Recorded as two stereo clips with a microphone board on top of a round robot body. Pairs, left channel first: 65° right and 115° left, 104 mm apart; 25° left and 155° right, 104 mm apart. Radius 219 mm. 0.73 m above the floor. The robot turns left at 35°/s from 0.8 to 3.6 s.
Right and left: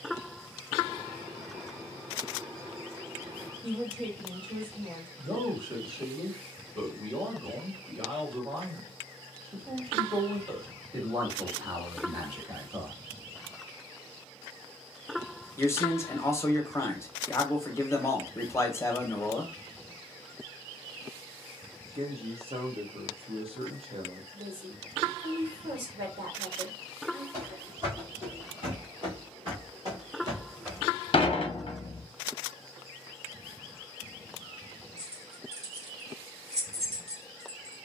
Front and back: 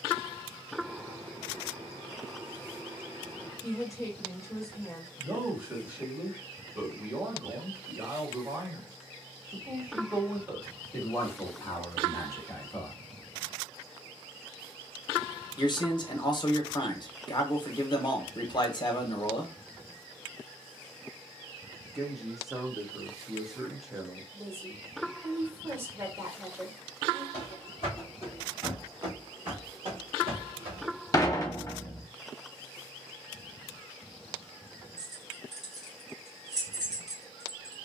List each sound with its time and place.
3.6 s a woman speaking: 80° left, 1.2 m
5.2 s a man speaking: 130° left, 1.9 m
10.9 s a man speaking: 80° left, 1.6 m
15.6 s a man speaking: 10° right, 1.0 m
21.9 s a man speaking: 115° left, 1.1 m
24.3 s a woman speaking: 135° left, 1.8 m
27.3 s running footsteps: 45° left, 1.1 m; by 30.9 s 170° left, 1.6 m
31.1 s dishes clattering: 30° right, 0.9 m
35.0 s keys jangling: 115° left, 1.4 m